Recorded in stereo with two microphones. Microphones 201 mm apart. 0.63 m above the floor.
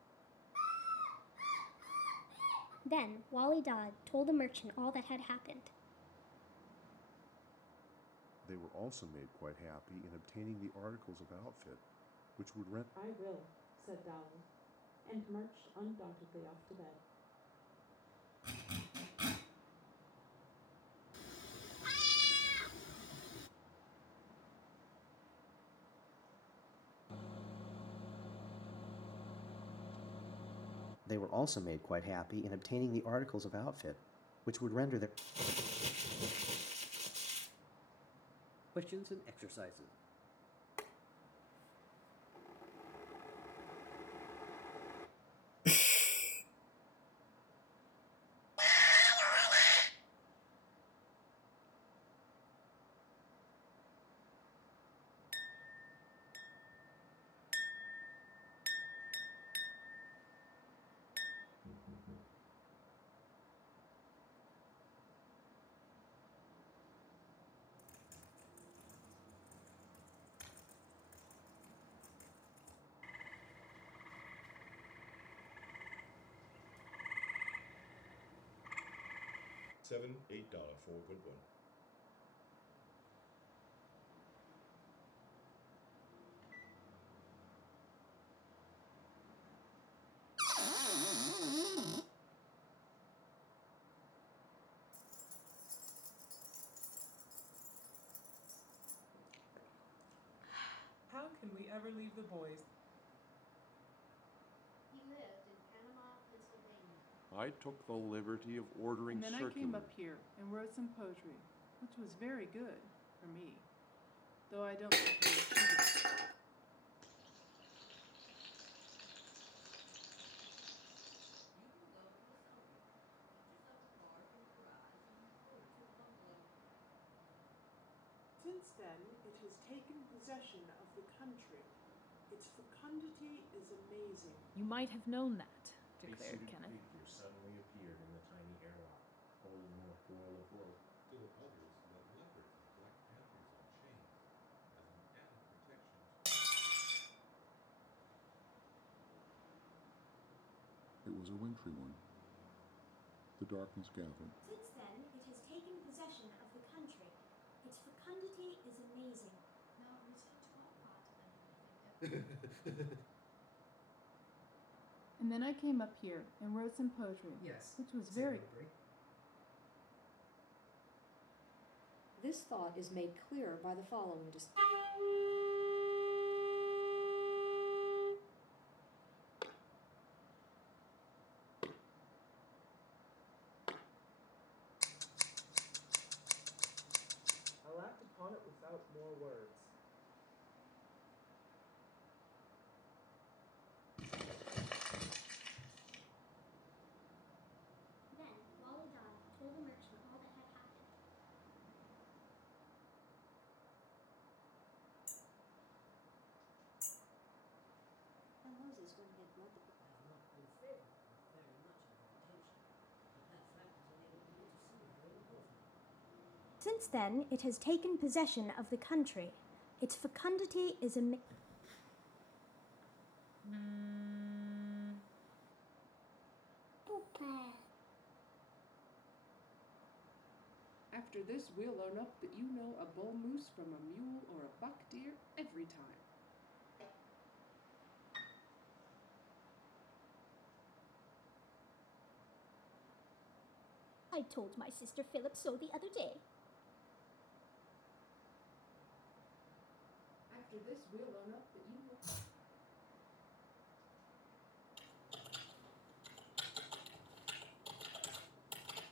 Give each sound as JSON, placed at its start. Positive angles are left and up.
{"t": 0.6, "sound": "a scream", "side_deg": 80, "distance_m": 5.0}
{"t": 2.9, "sound": "a woman speaking", "side_deg": 35, "distance_m": 0.7}
{"t": 8.4, "sound": "a man speaking", "side_deg": -15, "distance_m": 0.5}
{"t": 12.9, "sound": "a woman speaking", "side_deg": -15, "distance_m": 2.0}
{"t": 18.4, "sound": "a zipper", "side_deg": -20, "distance_m": 6.0}
{"t": 21.1, "sound": "a cat meowing", "side_deg": 75, "distance_m": 0.5}
{"t": 27.1, "sound": "a microwave", "side_deg": 30, "distance_m": 0.5}
{"t": 31.1, "sound": "a man speaking", "side_deg": 20, "distance_m": 0.7}
{"t": 35.2, "sound": "crumpling", "side_deg": -35, "distance_m": 1.4}
{"t": 38.8, "sound": "a man speaking", "side_deg": -10, "distance_m": 0.8}
{"t": 40.8, "sound": "boiling", "side_deg": 15, "distance_m": 1.2}
{"t": 45.6, "sound": "breathing", "side_deg": 40, "distance_m": 0.5}
{"t": 48.6, "sound": "a shout", "side_deg": 15, "distance_m": 0.7}
{"t": 55.3, "sound": "a clink", "side_deg": -50, "distance_m": 0.9}
{"t": 61.6, "sound": "knocking", "side_deg": -80, "distance_m": 2.5}
{"t": 67.8, "sound": "typing on a keyboard", "side_deg": 80, "distance_m": 7.0}
{"t": 73.0, "sound": "a bird", "side_deg": 5, "distance_m": 1.2}
{"t": 79.8, "sound": "a man speaking", "side_deg": 60, "distance_m": 2.0}
{"t": 86.4, "sound": "a microwave", "side_deg": -75, "distance_m": 5.5}
{"t": 90.4, "sound": "a cupboard door", "side_deg": -20, "distance_m": 0.7}
{"t": 94.9, "sound": "keys jangling", "side_deg": 45, "distance_m": 2.5}
{"t": 99.1, "sound": "a pop", "side_deg": 60, "distance_m": 2.5}
{"t": 101.1, "sound": "a woman speaking", "side_deg": -15, "distance_m": 2.5}
{"t": 104.9, "sound": "a woman speaking", "side_deg": 15, "distance_m": 6.5}
{"t": 107.3, "sound": "a man speaking", "side_deg": 10, "distance_m": 0.7}
{"t": 109.1, "sound": "a woman speaking", "side_deg": 5, "distance_m": 1.4}
{"t": 114.9, "sound": "breaking glass", "side_deg": -55, "distance_m": 1.0}
{"t": 117.0, "sound": "frying", "side_deg": 5, "distance_m": 7.0}
{"t": 121.5, "sound": "a woman speaking", "side_deg": -45, "distance_m": 7.0}
{"t": 128.4, "sound": "a woman speaking", "side_deg": 10, "distance_m": 1.9}
{"t": 134.6, "sound": "a woman speaking", "side_deg": 10, "distance_m": 0.5}
{"t": 136.1, "sound": "a man speaking", "side_deg": -10, "distance_m": 7.5}
{"t": 141.1, "sound": "a man speaking", "side_deg": -60, "distance_m": 7.5}
{"t": 146.2, "sound": "dishes clattering", "side_deg": -30, "distance_m": 2.0}
{"t": 151.1, "sound": "a man speaking", "side_deg": -25, "distance_m": 0.7}
{"t": 154.4, "sound": "a woman speaking", "side_deg": -15, "distance_m": 6.5}
{"t": 159.8, "sound": "a woman speaking", "side_deg": 75, "distance_m": 5.5}
{"t": 162.0, "sound": "laughter", "side_deg": 50, "distance_m": 1.9}
{"t": 165.2, "sound": "a woman speaking", "side_deg": 20, "distance_m": 1.2}
{"t": 167.4, "sound": "a man speaking", "side_deg": 85, "distance_m": 5.5}
{"t": 172.2, "sound": "a woman speaking", "side_deg": 40, "distance_m": 1.8}
{"t": 174.6, "sound": "a flute", "side_deg": -30, "distance_m": 0.5}
{"t": 179.4, "sound": "a clap", "side_deg": 25, "distance_m": 1.8}
{"t": 184.8, "sound": "scissors", "side_deg": 15, "distance_m": 0.5}
{"t": 187.6, "sound": "a woman speaking", "side_deg": -15, "distance_m": 2.5}
{"t": 194.0, "sound": "crumpling", "side_deg": 5, "distance_m": 3.0}
{"t": 198.1, "sound": "a woman speaking", "side_deg": 10, "distance_m": 7.0}
{"t": 205.1, "sound": "hammering", "side_deg": 80, "distance_m": 3.0}
{"t": 208.4, "sound": "a woman speaking", "side_deg": -30, "distance_m": 1.8}
{"t": 209.8, "sound": "a man speaking", "side_deg": 15, "distance_m": 9.0}
{"t": 216.6, "sound": "a woman speaking", "side_deg": 15, "distance_m": 0.5}
{"t": 221.3, "sound": "a phone buzzing", "side_deg": -80, "distance_m": 2.5}
{"t": 226.9, "sound": "a child speaking", "side_deg": -25, "distance_m": 0.9}
{"t": 230.9, "sound": "a woman speaking", "side_deg": 50, "distance_m": 1.6}
{"t": 236.8, "sound": "a snare drum", "side_deg": 5, "distance_m": 8.0}
{"t": 238.1, "sound": "a piano", "side_deg": -25, "distance_m": 4.0}
{"t": 244.1, "sound": "a woman speaking", "side_deg": 20, "distance_m": 0.7}
{"t": 250.3, "sound": "a woman speaking", "side_deg": -15, "distance_m": 7.0}
{"t": 252.0, "sound": "chopping", "side_deg": 20, "distance_m": 4.0}
{"t": 254.8, "sound": "typing on a keyboard", "side_deg": -25, "distance_m": 5.5}